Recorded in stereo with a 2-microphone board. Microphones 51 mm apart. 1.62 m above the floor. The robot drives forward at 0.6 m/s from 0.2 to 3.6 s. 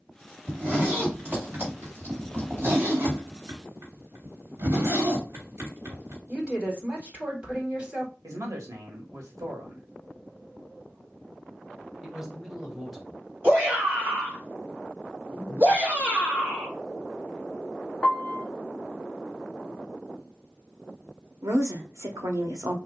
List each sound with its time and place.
0.5 s a zipper: 35° right (ahead or behind), 3 m; by 6.2 s 60° right (ahead or behind), 2 m
6.3 s a woman speaking: 20° right (ahead or behind), 2.5 m
8.2 s a man speaking: 80° right, 1.5 m
12.0 s a man speaking: centre (ahead or behind), 1.4 m
13.4 s a shout: 40° right (ahead or behind), 3 m
18.0 s a piano: 25° left (ahead or behind), 0.6 m
21.4 s a woman speaking: 80° right, 1.0 m